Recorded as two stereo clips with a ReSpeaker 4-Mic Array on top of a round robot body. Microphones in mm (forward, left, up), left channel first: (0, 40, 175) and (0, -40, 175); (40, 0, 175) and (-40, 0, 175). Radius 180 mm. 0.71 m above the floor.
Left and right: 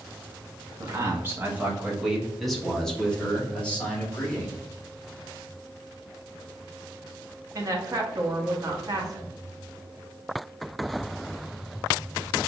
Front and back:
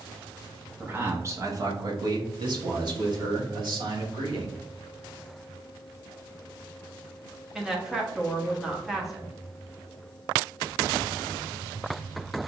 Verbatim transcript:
Perhaps, I thought quickly, this was, with her, a sign of greeting. And that trapdoor was not fastened.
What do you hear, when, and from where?
0.8 s a man speaking: 120° right, 1.0 m; by 4.6 s 160° left, 2 m
7.5 s a woman speaking: 95° right, 1.1 m